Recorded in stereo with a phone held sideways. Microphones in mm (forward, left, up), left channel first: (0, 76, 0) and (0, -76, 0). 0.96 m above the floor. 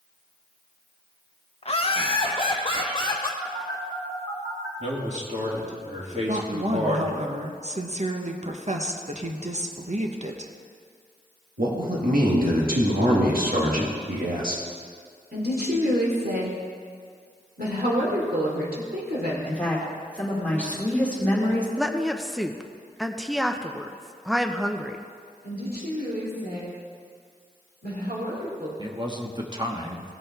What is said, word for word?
Note the story that her faith Not grew one, more. However, sincerely professed that he disbelieved it. What will it mean to the two armies, Sergeant? He asked. And did she really say? But how wonderful of her to think of it. In fact, some of my sweetest memories. Let me have soup and tea afterwards. I am hungry. And did she really say? But how wonderful. It wasn't the time.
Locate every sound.
1.6 s laughter: 40° left (ahead or behind), 0.6 m; by 3.3 s 30° left (ahead or behind), 1.5 m
3.4 s a phone buzzing: 5° left (ahead or behind), 2.5 m
4.8 s a man speaking: 50° right (ahead or behind), 2 m
6.3 s a woman speaking: 45° right (ahead or behind), 0.9 m
11.6 s a man speaking: 65° right (ahead or behind), 1.7 m
15.3 s a woman speaking: 80° right, 2.5 m
19.4 s a woman speaking: 10° left (ahead or behind), 2 m
21.8 s a woman speaking: centre (ahead or behind), 0.5 m
25.4 s a woman speaking: 80° right, 3 m
28.8 s a man speaking: 30° right (ahead or behind), 1.1 m